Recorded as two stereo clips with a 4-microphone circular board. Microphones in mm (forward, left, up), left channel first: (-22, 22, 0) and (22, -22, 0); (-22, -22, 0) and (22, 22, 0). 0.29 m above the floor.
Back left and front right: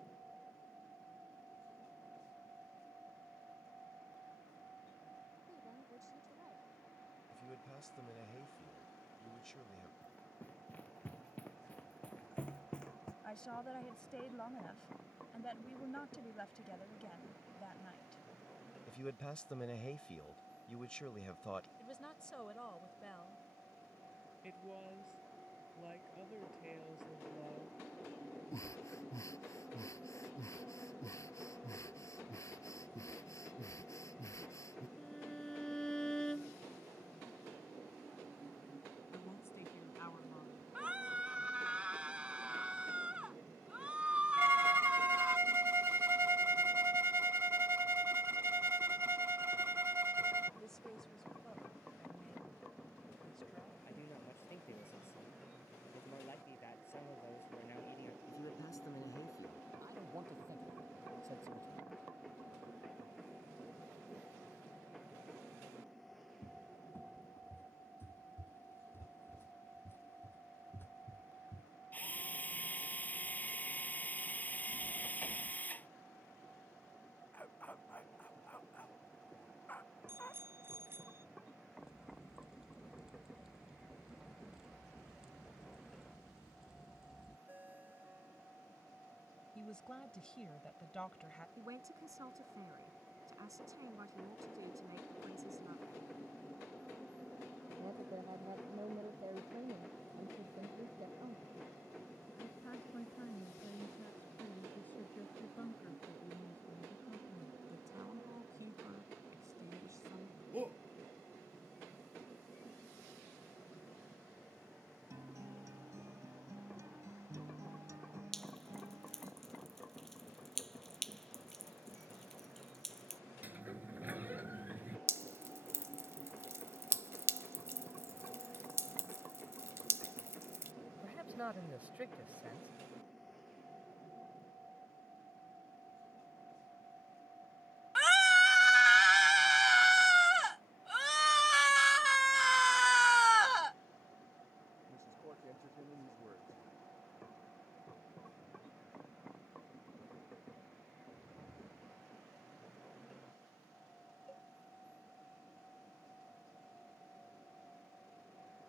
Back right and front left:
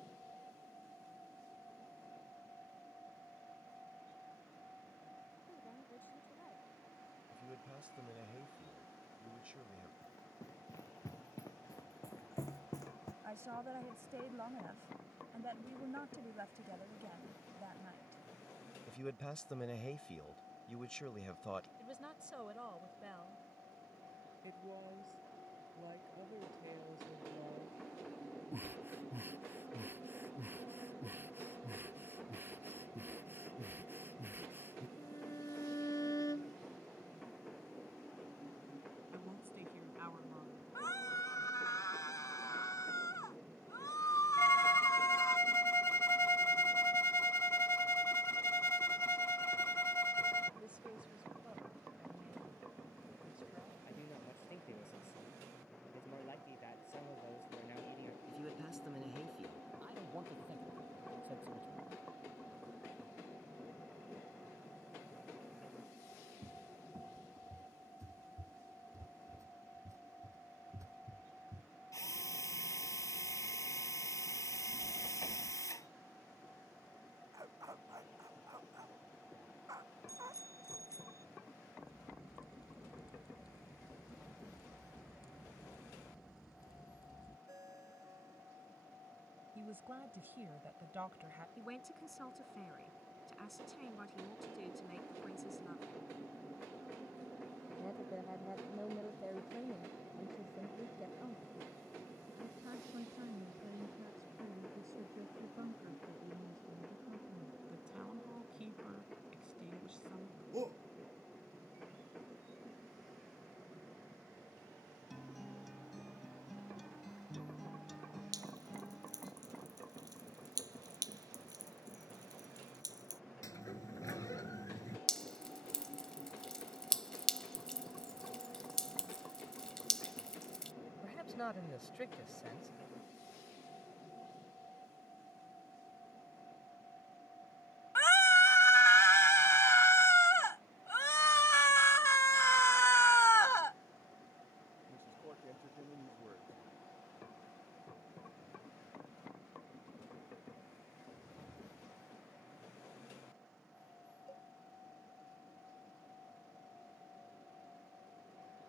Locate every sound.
5.5 s a woman speaking: 70° right
7.3 s a man speaking: 65° left
10.0 s running footsteps: 165° right; by 13.1 s 150° right
13.2 s a woman speaking: 65° left
18.9 s a man speaking: 175° left
21.8 s a woman speaking: 85° left
24.4 s a woman speaking: 30° left
28.5 s breathing: 100° left
35.0 s a violin: 150° right
39.1 s a woman speaking: 95° left
40.8 s a scream: 115° right
44.4 s a violin: 90° right
50.6 s a woman speaking: 65° left
53.8 s a man speaking: straight behind
58.3 s a man speaking: 130° left
59.8 s a man speaking: 20° right
66.4 s a cupboard door: 80° left
71.9 s a drill: 165° right
77.3 s a dog barking: 70° left
80.1 s a bicycle bell: 95° right
81.8 s a crack: 125° right
87.5 s a ringtone: 15° left
89.5 s a woman speaking: 70° left
91.6 s a man speaking: 45° right
97.7 s a woman speaking: 40° right
102.3 s a woman speaking: 75° left
107.7 s a woman speaking: 25° right
110.5 s a shout: 15° left
115.1 s a guitar: 40° right
118.3 s dripping: 50° left
123.4 s a sliding door: 105° right
125.1 s dripping: 55° right
131.0 s a man speaking: 60° right
137.9 s a scream: 135° right
144.9 s a man speaking: 5° right
151.1 s a whoosh: 85° right
154.3 s a cowbell: 160° right